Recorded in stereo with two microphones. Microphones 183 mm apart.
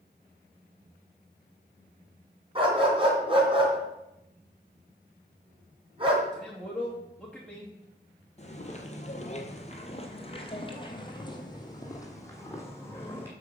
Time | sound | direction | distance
2.5 | a dog barking | 30° right (ahead or behind) | 3 m
6.3 | a man speaking | centre (ahead or behind) | 3 m
8.4 | footsteps | 35° left (ahead or behind) | 1.7 m